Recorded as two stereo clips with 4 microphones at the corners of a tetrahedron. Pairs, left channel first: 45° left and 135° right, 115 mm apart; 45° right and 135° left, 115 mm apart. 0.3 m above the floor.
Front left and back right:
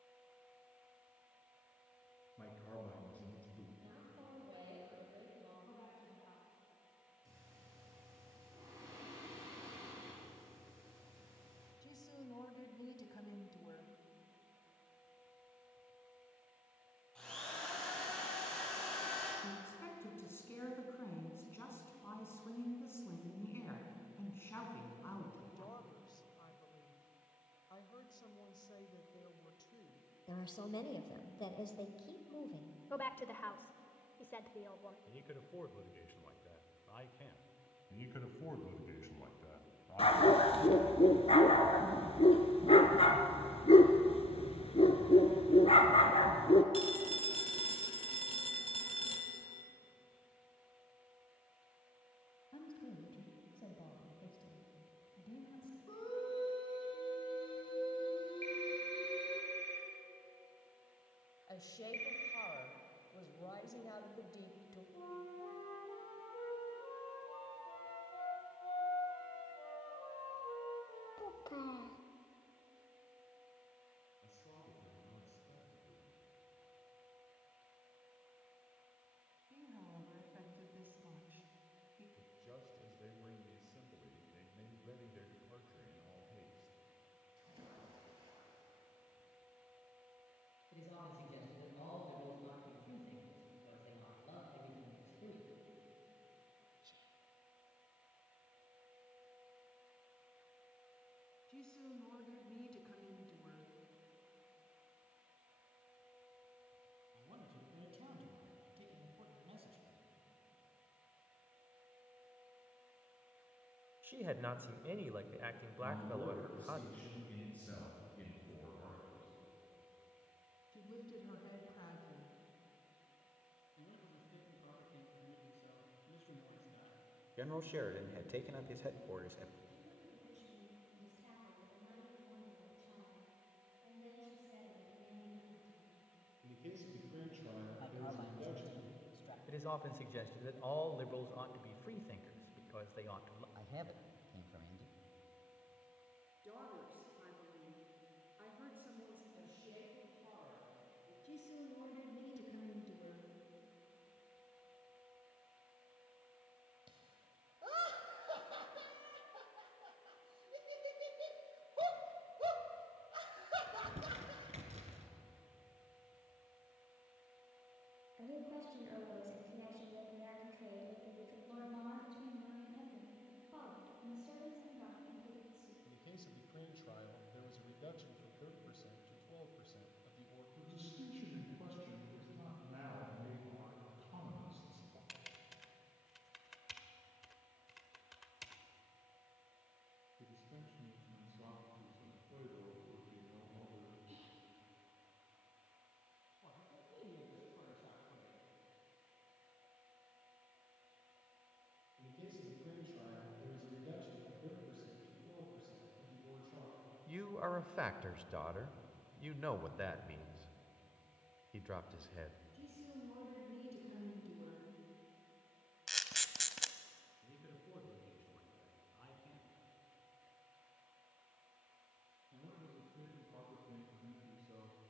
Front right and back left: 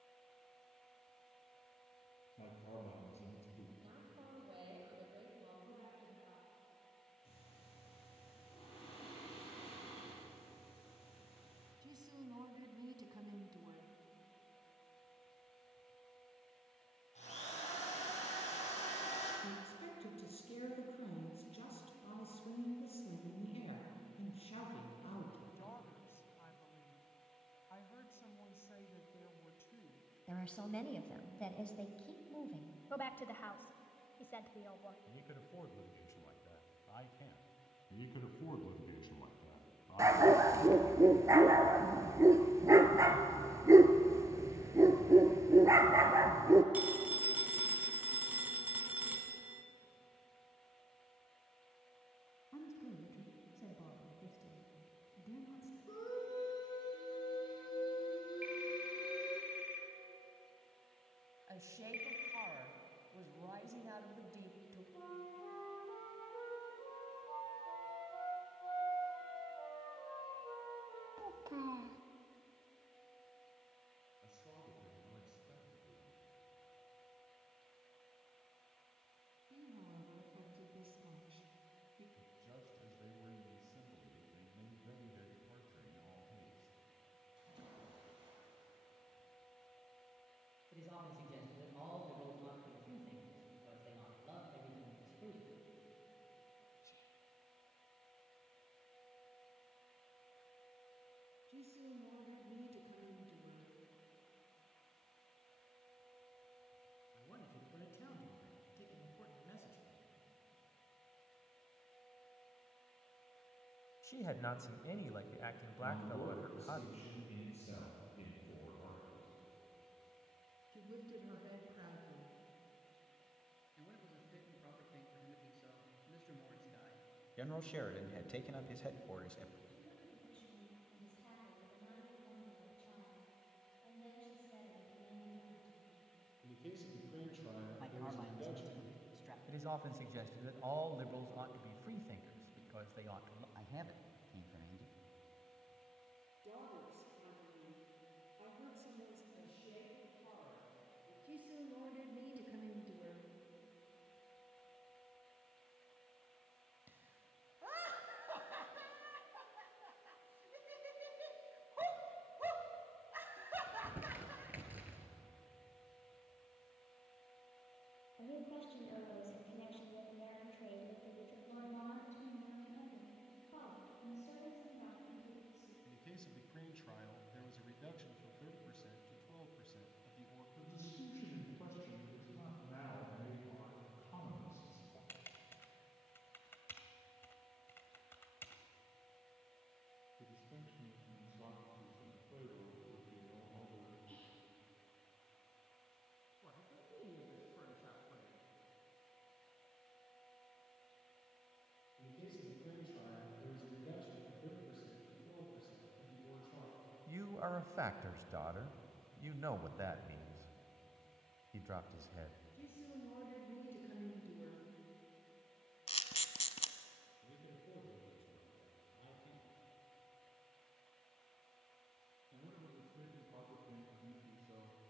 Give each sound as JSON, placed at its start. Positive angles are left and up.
{"t": 2.4, "sound": "a man speaking", "azimuth_deg": -30, "distance_m": 4.0}
{"t": 3.8, "sound": "a woman speaking", "azimuth_deg": 175, "distance_m": 8.0}
{"t": 5.7, "sound": "a woman speaking", "azimuth_deg": -5, "distance_m": 4.0}
{"t": 7.2, "sound": "breathing", "azimuth_deg": -75, "distance_m": 7.5}
{"t": 11.8, "sound": "a woman speaking", "azimuth_deg": 95, "distance_m": 2.0}
{"t": 17.1, "sound": "a drill", "azimuth_deg": -40, "distance_m": 7.0}
{"t": 19.4, "sound": "a woman speaking", "azimuth_deg": -25, "distance_m": 4.0}
{"t": 25.6, "sound": "a woman speaking", "azimuth_deg": 15, "distance_m": 1.3}
{"t": 30.3, "sound": "a woman speaking", "azimuth_deg": 30, "distance_m": 1.1}
{"t": 32.9, "sound": "a woman speaking", "azimuth_deg": 0, "distance_m": 1.1}
{"t": 35.1, "sound": "a man speaking", "azimuth_deg": -15, "distance_m": 1.2}
{"t": 37.9, "sound": "a man speaking", "azimuth_deg": -15, "distance_m": 1.9}
{"t": 40.0, "sound": "a dog barking", "azimuth_deg": 75, "distance_m": 1.2}
{"t": 46.7, "sound": "a phone ringing", "azimuth_deg": 65, "distance_m": 1.8}
{"t": 52.5, "sound": "a woman speaking", "azimuth_deg": 15, "distance_m": 2.5}
{"t": 55.9, "sound": "a scream", "azimuth_deg": 5, "distance_m": 4.0}
{"t": 58.4, "sound": "a phone ringing", "azimuth_deg": -145, "distance_m": 3.0}
{"t": 61.5, "sound": "a woman speaking", "azimuth_deg": 85, "distance_m": 2.0}
{"t": 64.9, "sound": "a flute", "azimuth_deg": 10, "distance_m": 7.5}
{"t": 71.2, "sound": "a child speaking", "azimuth_deg": 90, "distance_m": 0.7}
{"t": 74.2, "sound": "a man speaking", "azimuth_deg": 55, "distance_m": 5.5}
{"t": 79.5, "sound": "a woman speaking", "azimuth_deg": 155, "distance_m": 3.0}
{"t": 82.2, "sound": "a man speaking", "azimuth_deg": 140, "distance_m": 1.8}
{"t": 87.4, "sound": "a splash", "azimuth_deg": -175, "distance_m": 8.0}
{"t": 90.7, "sound": "a man speaking", "azimuth_deg": 50, "distance_m": 8.0}
{"t": 96.8, "sound": "whispering", "azimuth_deg": -95, "distance_m": 1.3}
{"t": 101.5, "sound": "a woman speaking", "azimuth_deg": 130, "distance_m": 3.5}
{"t": 107.1, "sound": "a man speaking", "azimuth_deg": -110, "distance_m": 3.5}
{"t": 114.0, "sound": "a man speaking", "azimuth_deg": -75, "distance_m": 1.1}
{"t": 115.8, "sound": "a man speaking", "azimuth_deg": -30, "distance_m": 5.0}
{"t": 120.7, "sound": "a woman speaking", "azimuth_deg": 90, "distance_m": 4.0}
{"t": 123.8, "sound": "a man speaking", "azimuth_deg": 40, "distance_m": 4.0}
{"t": 127.4, "sound": "a man speaking", "azimuth_deg": -105, "distance_m": 1.3}
{"t": 129.7, "sound": "a woman speaking", "azimuth_deg": -125, "distance_m": 8.5}
{"t": 136.4, "sound": "a man speaking", "azimuth_deg": -135, "distance_m": 6.5}
{"t": 137.8, "sound": "a man speaking", "azimuth_deg": 50, "distance_m": 2.0}
{"t": 139.5, "sound": "a man speaking", "azimuth_deg": 100, "distance_m": 1.3}
{"t": 143.6, "sound": "a man speaking", "azimuth_deg": 180, "distance_m": 1.3}
{"t": 146.4, "sound": "a woman speaking", "azimuth_deg": 150, "distance_m": 5.0}
{"t": 149.3, "sound": "a woman speaking", "azimuth_deg": -80, "distance_m": 10.0}
{"t": 151.2, "sound": "a woman speaking", "azimuth_deg": 60, "distance_m": 4.0}
{"t": 156.9, "sound": "laughter", "azimuth_deg": -155, "distance_m": 1.9}
{"t": 163.7, "sound": "crumpling", "azimuth_deg": -150, "distance_m": 2.0}
{"t": 168.2, "sound": "a woman speaking", "azimuth_deg": -75, "distance_m": 6.0}
{"t": 171.5, "sound": "a woman speaking", "azimuth_deg": -50, "distance_m": 8.5}
{"t": 175.8, "sound": "a man speaking", "azimuth_deg": 35, "distance_m": 2.0}
{"t": 180.6, "sound": "a man speaking", "azimuth_deg": -110, "distance_m": 9.0}
{"t": 185.1, "sound": "typing on a keyboard", "azimuth_deg": -45, "distance_m": 1.6}
{"t": 190.2, "sound": "a man speaking", "azimuth_deg": -145, "distance_m": 5.5}
{"t": 194.1, "sound": "whispering", "azimuth_deg": -120, "distance_m": 6.0}
{"t": 196.4, "sound": "a man speaking", "azimuth_deg": 20, "distance_m": 2.5}
{"t": 202.0, "sound": "a man speaking", "azimuth_deg": -90, "distance_m": 9.5}
{"t": 207.1, "sound": "a man speaking", "azimuth_deg": 155, "distance_m": 1.0}
{"t": 212.5, "sound": "a woman speaking", "azimuth_deg": -115, "distance_m": 5.0}
{"t": 215.9, "sound": "a camera shutter", "azimuth_deg": -45, "distance_m": 1.0}
{"t": 217.2, "sound": "a man speaking", "azimuth_deg": -30, "distance_m": 4.5}
{"t": 222.3, "sound": "a man speaking", "azimuth_deg": -170, "distance_m": 4.5}